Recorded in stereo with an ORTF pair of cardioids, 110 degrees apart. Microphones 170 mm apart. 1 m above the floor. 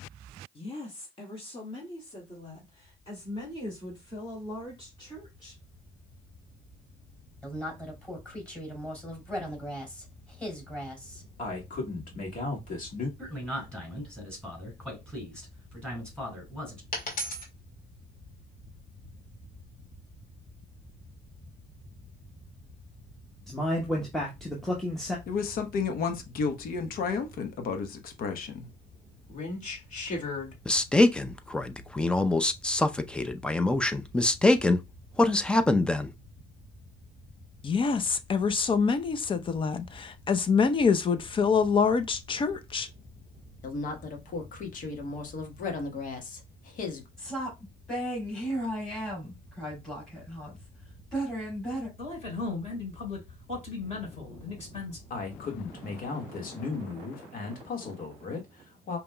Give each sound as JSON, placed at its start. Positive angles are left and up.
{"t": 0.6, "sound": "a woman speaking", "azimuth_deg": 35, "distance_m": 1.2}
{"t": 7.4, "sound": "a woman speaking", "azimuth_deg": 5, "distance_m": 3.0}
{"t": 11.4, "sound": "a man speaking", "azimuth_deg": 50, "distance_m": 1.9}
{"t": 13.2, "sound": "a man speaking", "azimuth_deg": 5, "distance_m": 4.0}
{"t": 16.9, "sound": "a dropped coin", "azimuth_deg": 55, "distance_m": 1.7}
{"t": 23.5, "sound": "a man speaking", "azimuth_deg": 0, "distance_m": 0.9}
{"t": 25.3, "sound": "a woman speaking", "azimuth_deg": 60, "distance_m": 0.9}
{"t": 29.3, "sound": "a woman speaking", "azimuth_deg": 45, "distance_m": 2.0}
{"t": 30.6, "sound": "a man speaking", "azimuth_deg": 5, "distance_m": 0.5}
{"t": 37.6, "sound": "a woman speaking", "azimuth_deg": 30, "distance_m": 0.6}
{"t": 43.6, "sound": "a woman speaking", "azimuth_deg": 50, "distance_m": 1.4}
{"t": 47.2, "sound": "a woman speaking", "azimuth_deg": 5, "distance_m": 2.5}
{"t": 52.0, "sound": "a man speaking", "azimuth_deg": 40, "distance_m": 3.5}
{"t": 55.1, "sound": "a man speaking", "azimuth_deg": 60, "distance_m": 1.6}